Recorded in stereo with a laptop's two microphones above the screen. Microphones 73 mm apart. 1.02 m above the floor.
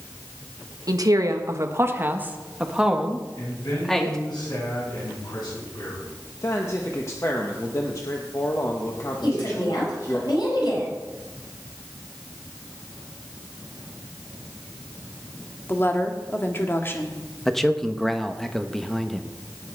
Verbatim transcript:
Interior of a pothouse, a poem. Inventing sad and crescent berry. Scientific experiment will demonstrate before long will accomplish. You took me out, put me in again. The letter of introduction. A choking growl echoed behind him.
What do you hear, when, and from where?
0.9 s a woman speaking: 60° right (ahead or behind), 1.5 m; by 4.2 s 10° left (ahead or behind), 2.5 m
3.4 s a man speaking: 70° left (ahead or behind), 7.5 m
6.4 s a man speaking: 40° left (ahead or behind), 1.1 m
9.2 s a woman speaking: 80° left, 6.5 m
15.7 s a woman speaking: 35° left (ahead or behind), 1.9 m
17.4 s a man speaking: 5° left (ahead or behind), 1.2 m